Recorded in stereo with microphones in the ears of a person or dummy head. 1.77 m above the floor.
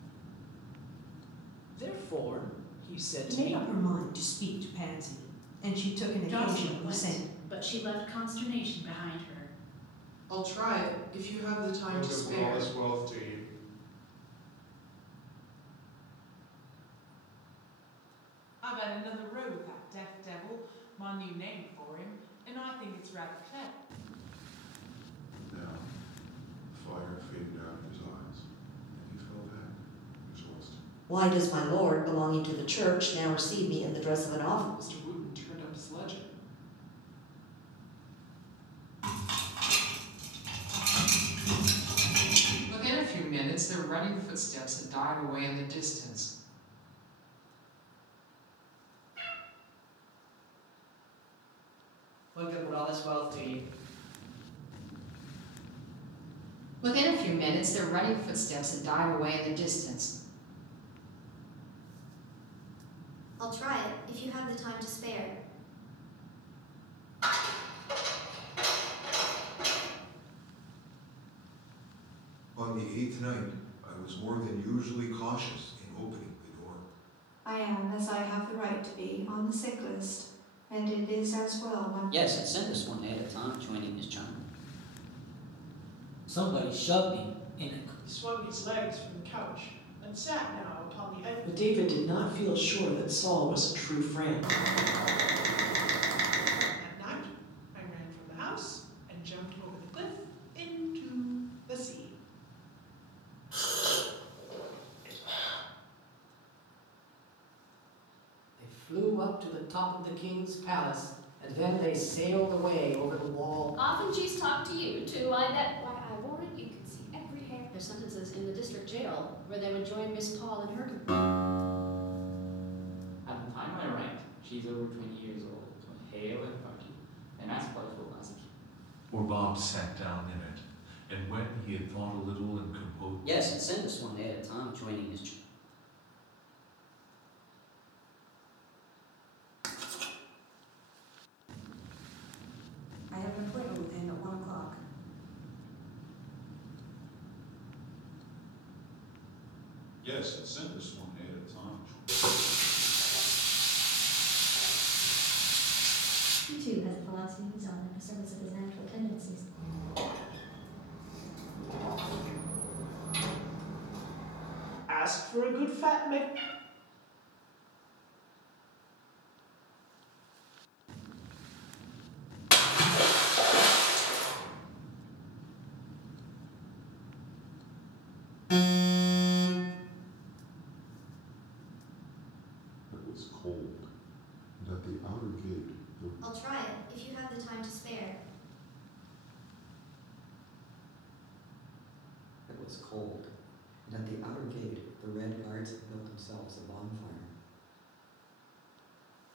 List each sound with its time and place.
1.7 s a woman speaking: 15° left (ahead or behind), 0.5 m
3.3 s a woman speaking: 20° left (ahead or behind), 1.0 m
6.3 s a woman speaking: 10° left (ahead or behind), 0.6 m
10.3 s a woman speaking: 70° right (ahead or behind), 2.0 m
11.9 s a man speaking: 35° right (ahead or behind), 1.5 m
18.6 s a woman speaking: 10° left (ahead or behind), 1.2 m
25.4 s a man speaking: 75° right (ahead or behind), 1.8 m
31.1 s a woman speaking: 30° left (ahead or behind), 0.7 m
34.8 s a woman speaking: 45° left (ahead or behind), 0.8 m
39.0 s a rattle: 80° right, 1.1 m
42.7 s a woman speaking: 65° right (ahead or behind), 1.9 m
49.1 s a cat meowing: 45° right (ahead or behind), 1.6 m
52.4 s a man speaking: 70° right (ahead or behind), 1.1 m
56.8 s a woman speaking: 60° right (ahead or behind), 1.3 m
63.4 s a woman speaking: 70° right (ahead or behind), 1.0 m
67.2 s a dropped coin: 30° right (ahead or behind), 2.0 m
72.6 s a man speaking: 45° right (ahead or behind), 0.8 m
77.5 s a woman speaking: 5° right (ahead or behind), 1.5 m
82.1 s a man speaking: 35° right (ahead or behind), 0.5 m
86.3 s a man speaking: 15° left (ahead or behind), 1.1 m
88.0 s a woman speaking: 25° right (ahead or behind), 1.6 m
91.4 s a woman speaking: 50° left (ahead or behind), 0.7 m
94.4 s typing on a keyboard: 75° right (ahead or behind), 0.6 m
96.8 s a woman speaking: 50° right (ahead or behind), 0.9 m
103.5 s a gasp: 5° right (ahead or behind), 1.4 m
108.6 s a man speaking: 75° right (ahead or behind), 1.9 m
113.8 s a woman speaking: 65° left (ahead or behind), 0.7 m
115.8 s a woman speaking: 70° right (ahead or behind), 1.7 m
117.7 s a woman speaking: centre (ahead or behind), 1.7 m
121.1 s a guitar: 50° left (ahead or behind), 1.0 m
123.3 s a man speaking: 65° right (ahead or behind), 0.7 m
129.1 s a man speaking: 80° right, 1.4 m
133.2 s a man speaking: 50° left (ahead or behind), 0.7 m
139.6 s writing: 85° right, 0.6 m
143.1 s a woman speaking: 60° right (ahead or behind), 1.2 m
150.0 s a man speaking: 5° left (ahead or behind), 0.9 m
152.1 s frying: 75° right (ahead or behind), 1.8 m
156.5 s a woman speaking: centre (ahead or behind), 0.6 m
159.5 s a squeak: 45° right (ahead or behind), 1.7 m
164.9 s a woman speaking: 15° right (ahead or behind), 0.9 m
166.3 s a cat meowing: 45° right (ahead or behind), 1.5 m
172.5 s a splash: 45° left (ahead or behind), 0.8 m
178.5 s an alarm: 55° left (ahead or behind), 0.8 m
182.9 s a man speaking: 50° left (ahead or behind), 0.9 m
186.2 s a woman speaking: 65° right (ahead or behind), 2.0 m
192.5 s a man speaking: 30° right (ahead or behind), 0.7 m